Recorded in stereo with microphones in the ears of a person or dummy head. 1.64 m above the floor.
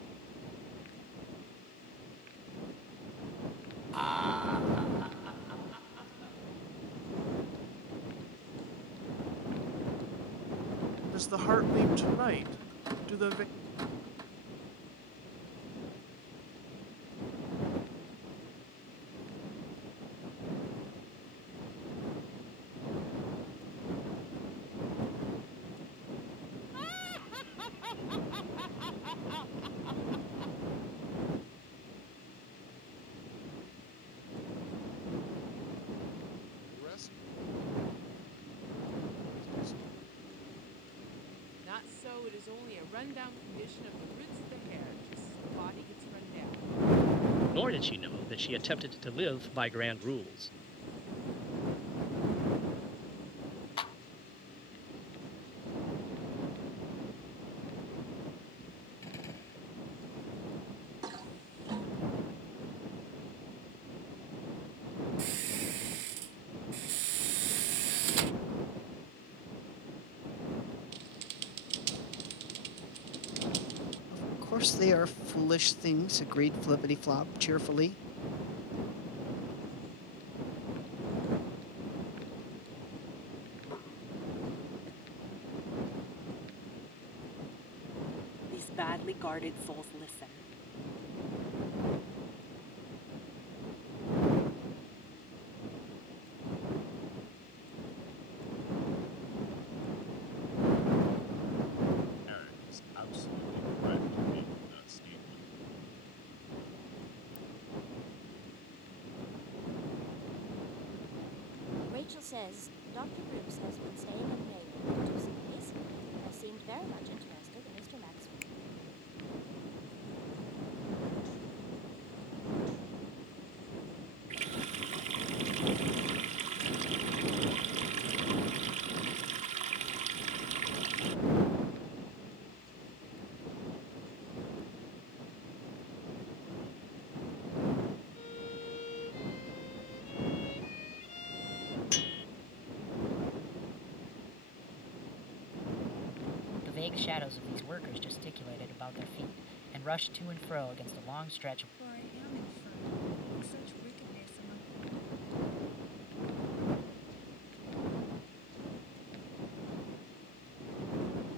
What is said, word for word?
Does the heart leap tonight? Do the va It is only a rundown condition of the roots of the hair, just as the body gets run down. Nor did she know that she attempted to live by grand rules. Of course they are foolish things, agreed Flippity-Flop cheerfully. These badly guarded souls listen. Rachel says Doctor Bruce has been staying in Maine for two days and has seemed very much interested in Mister Maxwell. Vague shadows of these workers gesticulated about their feet and rushed to and fro against a long stretch of... For I am infernal, with such wickedness among...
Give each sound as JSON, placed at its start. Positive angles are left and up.
{"t": 3.9, "sound": "laughter", "side_deg": 0}
{"t": 11.1, "sound": "a woman speaking", "side_deg": -65}
{"t": 12.4, "sound": "a rattle", "side_deg": -15}
{"t": 26.7, "sound": "laughter", "side_deg": 5}
{"t": 36.7, "sound": "a man speaking", "side_deg": 85}
{"t": 41.6, "sound": "a woman speaking", "side_deg": -30}
{"t": 47.5, "sound": "a man speaking", "side_deg": 0}
{"t": 53.8, "sound": "a clap", "side_deg": 30}
{"t": 59.0, "sound": "a gunshot", "side_deg": 15}
{"t": 61.0, "sound": "a toilet flushing", "side_deg": -25}
{"t": 65.2, "sound": "a squeak", "side_deg": -65}
{"t": 70.9, "sound": "typing on a keyboard", "side_deg": -65}
{"t": 74.1, "sound": "a man speaking", "side_deg": 80}
{"t": 83.7, "sound": "dishes clattering", "side_deg": 15}
{"t": 88.5, "sound": "a woman speaking", "side_deg": 10}
{"t": 102.3, "sound": "a man speaking", "side_deg": 75}
{"t": 107.3, "sound": "a ringtone", "side_deg": 65}
{"t": 111.9, "sound": "a woman speaking", "side_deg": -20}
{"t": 118.4, "sound": "a finger snap", "side_deg": 0}
{"t": 124.3, "sound": "a running tap", "side_deg": -35}
{"t": 138.2, "sound": "a violin", "side_deg": 40}
{"t": 141.9, "sound": "a bell", "side_deg": 55}
{"t": 146.7, "sound": "a man speaking", "side_deg": 10}
{"t": 151.8, "sound": "a woman speaking", "side_deg": 60}